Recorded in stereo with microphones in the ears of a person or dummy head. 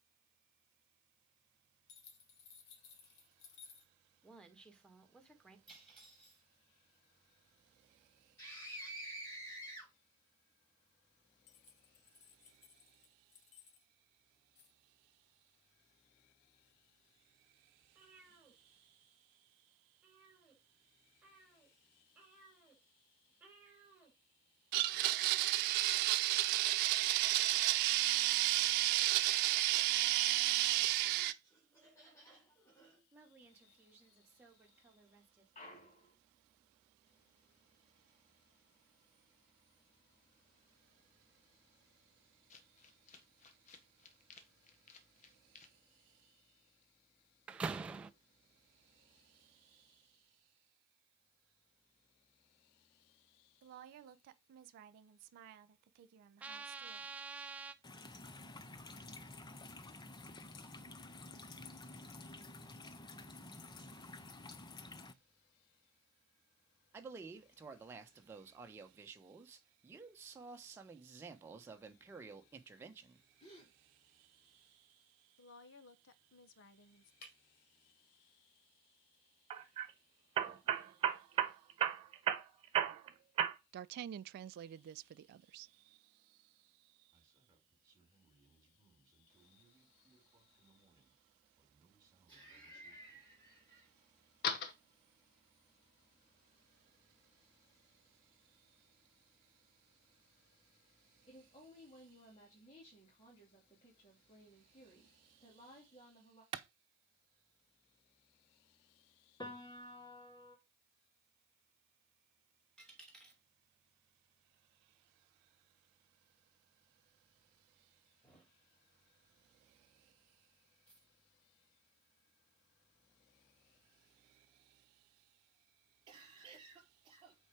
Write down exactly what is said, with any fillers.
One she saw was her grandpa. Lovely interfusions of sobered color rested. The lawyer looked up from his writing and smiled at the figure on the high stool. I believe, toward the last of those audio-visuals, you saw some examples of imperial intervention. The lawyer looked up from his writing and said, D'Artagnan translated this for the others. I sat up with Sir Henry in his rooms until nearly three o'clock in the morning, but no sound was heard. It is only when your imagination conjures up the picture of flame and fury that lies beyond the horizon.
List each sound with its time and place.
1.9 s keys jangling: 65° left (ahead or behind), 1.8 m
4.2 s a woman speaking: 5° left (ahead or behind), 1.6 m
5.7 s cutlery clinking: centre (ahead or behind), 5.5 m
8.4 s a scream: 10° left (ahead or behind), 5.5 m
11.5 s keys jangling: 45° left (ahead or behind), 1.2 m
14.6 s a dropped coin: 55° left (ahead or behind), 2.5 m
17.8 s a cat meowing: 10° right (ahead or behind), 4.5 m
24.7 s a blender: 60° right (ahead or behind), 0.8 m
31.4 s laughter: 15° left (ahead or behind), 3 m
33.1 s a woman speaking: 10° right (ahead or behind), 3 m
35.5 s a clunk: 40° left (ahead or behind), 3 m
42.5 s crumpling: 40° left (ahead or behind), 1.5 m
47.5 s a door slam: 10° right (ahead or behind), 0.7 m
53.6 s a woman speaking: 55° right (ahead or behind), 1.0 m
56.4 s a trumpet: 5° right (ahead or behind), 0.6 m
57.8 s dripping: 25° left (ahead or behind), 0.5 m
66.9 s a man speaking: 15° right (ahead or behind), 1.3 m
73.4 s a gasp: 30° left (ahead or behind), 4 m
75.4 s a woman speaking: 70° left (ahead or behind), 1.1 m
77.2 s breaking glass: 50° left (ahead or behind), 3.5 m
79.5 s hammering: 30° right (ahead or behind), 1.1 m
83.7 s a woman speaking: 60° right (ahead or behind), 0.5 m
87.1 s a man speaking: 20° right (ahead or behind), 5 m
92.3 s laughter: 10° left (ahead or behind), 5.5 m
94.4 s a door slam: 50° left (ahead or behind), 0.9 m
101.3 s a woman speaking: 30° left (ahead or behind), 2.5 m
106.5 s a clap: 30° right (ahead or behind), 0.8 m
109.4 s a piano: 25° left (ahead or behind), 1.7 m
112.8 s a dropped coin: 5° left (ahead or behind), 1.0 m
118.2 s a thud: centre (ahead or behind), 4 m
120.9 s a dropped coin: 5° left (ahead or behind), 4 m
126.1 s a cough: 30° right (ahead or behind), 4 m